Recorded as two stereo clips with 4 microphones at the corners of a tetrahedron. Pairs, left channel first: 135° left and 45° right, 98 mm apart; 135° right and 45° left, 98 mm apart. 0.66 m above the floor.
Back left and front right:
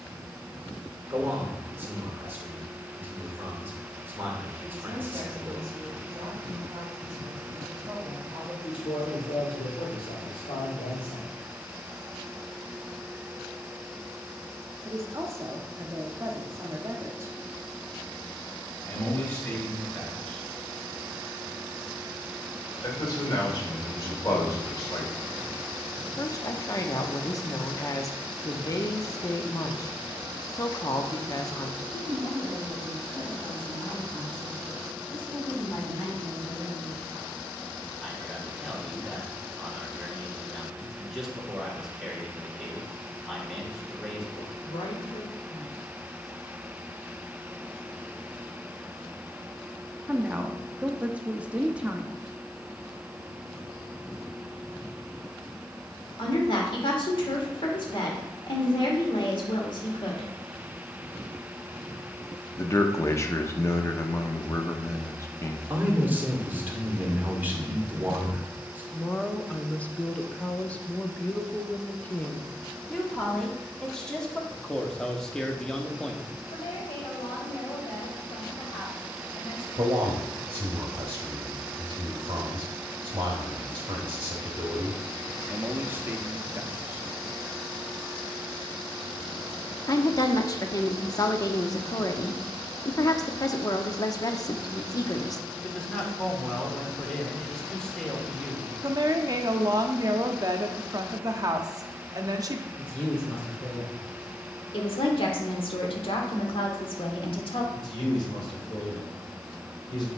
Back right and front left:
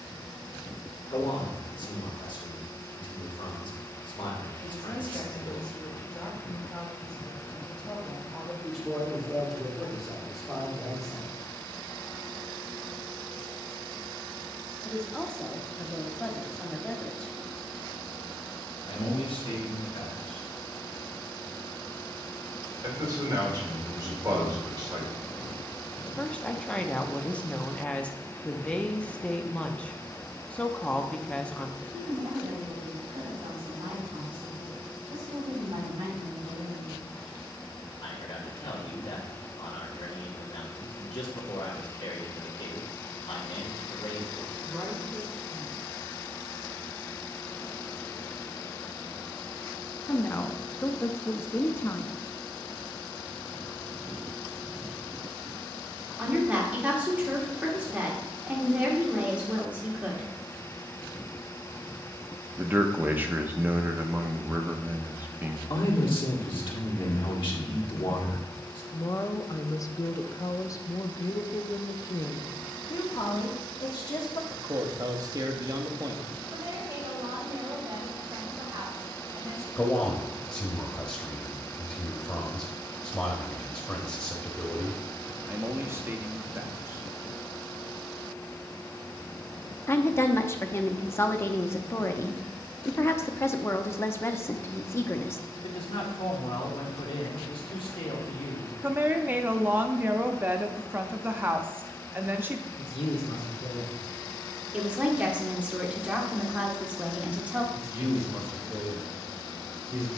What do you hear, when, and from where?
1.1 s a man speaking: 110° right, 1.9 m
4.6 s a woman speaking: 70° right, 1.4 m
8.6 s a man speaking: 130° left, 2.0 m
14.8 s a woman speaking: 65° right, 0.9 m
18.9 s a man speaking: 150° right, 3 m
22.8 s a man speaking: 90° left, 2.5 m
26.2 s a woman speaking: 155° left, 0.7 m
31.9 s a woman speaking: 75° left, 4 m
38.0 s a man speaking: 135° right, 1.8 m
44.4 s a woman speaking: 120° left, 2.5 m
50.1 s a woman speaking: 105° right, 0.7 m
56.2 s a woman speaking: 120° left, 2 m
62.6 s a man speaking: 100° left, 0.7 m
65.7 s a man speaking: 115° right, 1.6 m
68.9 s a woman speaking: 160° right, 0.7 m
72.9 s a woman speaking: 145° right, 1.6 m
74.5 s a man speaking: 55° left, 0.9 m
76.5 s a woman speaking: 95° left, 3.5 m
79.8 s a man speaking: 70° right, 1.1 m
85.5 s a man speaking: straight ahead, 0.7 m
89.9 s a woman speaking: 170° left, 0.7 m
95.5 s a man speaking: 145° right, 1.9 m
98.8 s a woman speaking: 15° right, 0.7 m
102.8 s a man speaking: 155° right, 1.9 m
104.7 s a woman speaking: 120° left, 1.4 m
107.7 s a man speaking: 100° left, 2 m